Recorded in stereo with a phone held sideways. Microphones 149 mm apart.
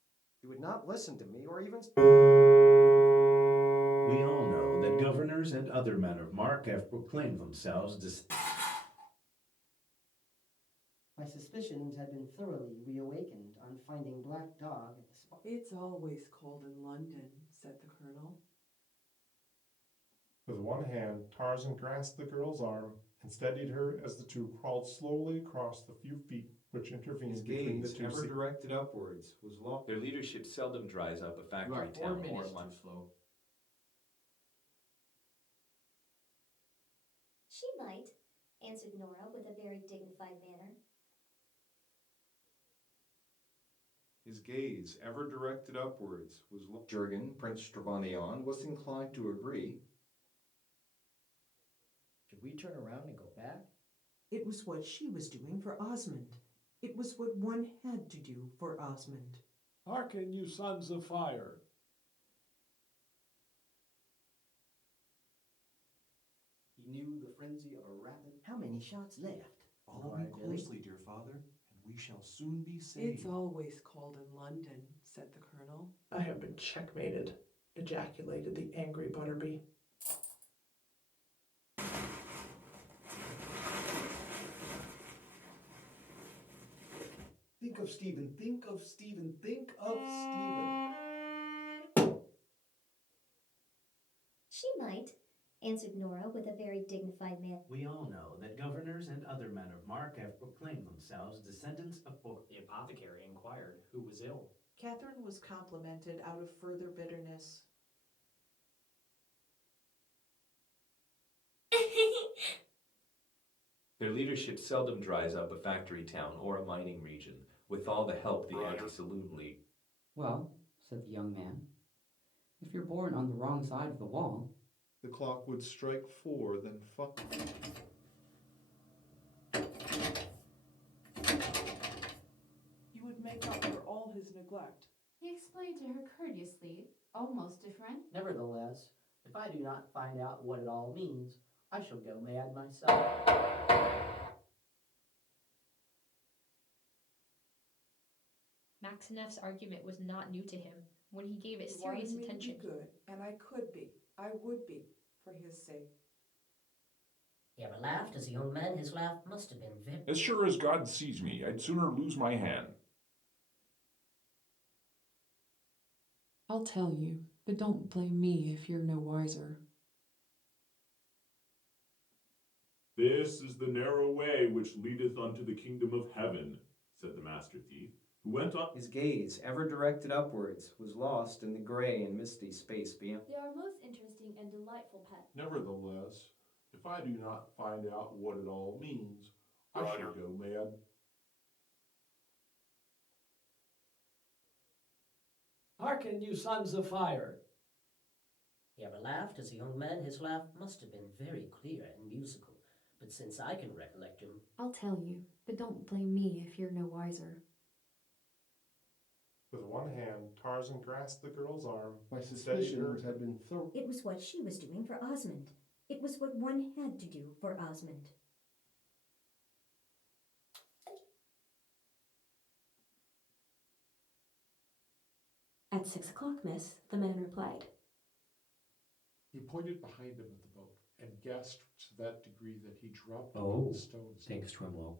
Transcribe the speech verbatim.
You would not listen to me or even... We all know that governors and other men of mark have proclaimed themselves dis... My suspicions had been thoroughly reawakened on finding Black Dog at the spot. It's always cold in London, said the colonel. With one hand, Tarzan grasped the girl's arm and steadied her as the two crawled slowly across the few feet which intervened His between gaze, the two ever directed upwards, was lost. Their leadership seldom dries up a factory town or lunch flow. She might, answered Nora with a very dignified manner. His gaze, ever directed upwards, was lost. Jurgen, Prince Stravanion, was inclined to agree. Should we turn around and go back? It was what she was doing for Osmond. It was what one had to do for Osmond. Hearken, you sons of fire. He knew the frenzy of a rapid... How many shots left? Follow me closely, dear father, and we shall soon be saved. It's always cold in London, said the colonel. I have been checkmated, ejaculated the angry Butterby. Think of Stephen, think of Stephen, think of Stephen. She might, answered Nora with a very dignified manner. We all know that governors and other men of mark have proclaimed themselves descendants of Book. The apothecary inquired who was ill. Catherine was complimented out of further bitterness. Their leadership seldom dries up a factory town or a mining region, with all the help the Anti-Saloon League. Well, said the young man, if you're born on the wrong side of the wall... The clock would strike four, then fuck... You would make up for all his neglect. He explained to her courteously, almost different. Nevertheless, if I do not find out what it all means, I shall go mad myself. Maxineff's argument was not new to him when he gave it he serious attention. Me to be good, and I could be, I would be, for his sake. He ever laughed as a young man? His laugh must have been very... As sure as God sees me, I'd sooner lose my hand. I'll tell you, but don't blame me if you're no wiser. This is the narrow way which leadeth unto the kingdom of heaven, said the master thief, who went on. His gaze, ever directed upwards, was lost in the gray and misty space beyond. They are most interesting and delightful pets. Nevertheless, if I do not find out what it all means, I shall go mad. Hearken, you sons of fire. He ever laughed as a young man? His laugh must have been very clear and musical. But since I can recollect him... I'll tell you, but don't blame me if you're no wiser. With one hand, Tarzan grasped the girl's arm. My suspicions had been thrown. It was what she was doing for Osmond. It was what one had to do for Osmond. At six o'clock, miss, the man replied. He pointed behind him at the boat and gasped to that degree that he dropped oh, upon the stones. Thanks, Tremolo.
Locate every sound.
0.4 s a man speaking: 20° left (ahead or behind), 0.6 m
2.0 s a piano: 10° left (ahead or behind), 0.7 m
4.0 s a man speaking: 35° right (ahead or behind), 0.7 m
8.3 s dishes clattering: 15° left (ahead or behind), 1.0 m
11.2 s a man speaking: 45° left (ahead or behind), 1.6 m
15.4 s a woman speaking: 20° left (ahead or behind), 0.8 m
20.5 s a man speaking: 40° right (ahead or behind), 1.3 m
27.3 s a man speaking: 45° right (ahead or behind), 0.8 m
29.9 s a man speaking: 35° left (ahead or behind), 0.7 m
31.6 s a man speaking: 20° right (ahead or behind), 1.7 m
37.5 s a woman speaking: 40° left (ahead or behind), 1.3 m
44.2 s a man speaking: 5° right (ahead or behind), 0.7 m
46.9 s a man speaking: 30° left (ahead or behind), 0.8 m
52.3 s a man speaking: 10° right (ahead or behind), 0.7 m
54.3 s a woman speaking: 25° right (ahead or behind), 0.6 m
59.9 s a man speaking: 30° left (ahead or behind), 0.5 m
66.8 s a man speaking: 30° right (ahead or behind), 1.4 m
68.4 s a man speaking: 55° right (ahead or behind), 0.6 m
69.9 s a man speaking: 25° right (ahead or behind), 0.8 m
73.0 s a woman speaking: 5° left (ahead or behind), 0.5 m
76.1 s a woman speaking: 45° left (ahead or behind), 0.9 m
80.0 s a dropped coin: 65° left (ahead or behind), 0.9 m
81.8 s tearing paper: 15° right (ahead or behind), 0.5 m
87.6 s a man speaking: 50° left (ahead or behind), 1.3 m
89.8 s a violin: 45° left (ahead or behind), 1.2 m
92.0 s a thud: 10° left (ahead or behind), 0.7 m
94.5 s a woman speaking: 50° left (ahead or behind), 0.7 m
97.7 s a man speaking: 10° right (ahead or behind), 1.2 m
102.5 s a man speaking: 35° left (ahead or behind), 1.5 m
104.8 s a woman speaking: 25° right (ahead or behind), 0.8 m
111.7 s a giggle: 45° right (ahead or behind), 1.0 m
114.0 s a man speaking: 35° left (ahead or behind), 0.9 m
118.5 s a man speaking: 5° right (ahead or behind), 0.8 m
120.2 s a man speaking: 40° right (ahead or behind), 0.7 m
125.0 s a man speaking: 55° left (ahead or behind), 0.6 m
127.2 s a rattle: 30° left (ahead or behind), 1.0 m
132.9 s a woman speaking: 40° left (ahead or behind), 0.8 m
135.2 s a woman speaking: 20° left (ahead or behind), 1.5 m
138.1 s a man speaking: 30° right (ahead or behind), 1.3 m
142.9 s knocking: 40° left (ahead or behind), 0.8 m
148.8 s a woman speaking: 45° left (ahead or behind), 0.7 m
151.7 s a woman speaking: 15° right (ahead or behind), 1.1 m
157.6 s a man speaking: 10° right (ahead or behind), 1.4 m
160.1 s a man speaking: 55° right (ahead or behind), 0.5 m
166.5 s a woman speaking: 35° right (ahead or behind), 0.5 m
173.0 s a man speaking: 25° left (ahead or behind), 1.3 m
178.7 s a man speaking: 20° left (ahead or behind), 0.8 m
183.3 s a woman speaking: 35° right (ahead or behind), 0.9 m
185.3 s a man speaking: 55° left (ahead or behind), 1.2 m
189.8 s a man speaking: 5° left (ahead or behind), 0.6 m
195.8 s a man speaking: centre (ahead or behind), 1.3 m
198.8 s a man speaking: 40° left (ahead or behind), 1.5 m
204.6 s a woman speaking: 10° left (ahead or behind), 0.7 m
209.5 s a man speaking: 55° left (ahead or behind), 0.9 m
212.1 s a man speaking: 50° left (ahead or behind), 0.6 m
213.7 s a woman speaking: 65° left (ahead or behind), 0.5 m
220.5 s a splash: 10° right (ahead or behind), 1.5 m
225.7 s a woman speaking: 30° right (ahead or behind), 0.6 m
229.3 s a man speaking: 15° left (ahead or behind), 0.6 m
233.3 s a man speaking: 60° left (ahead or behind), 1.1 m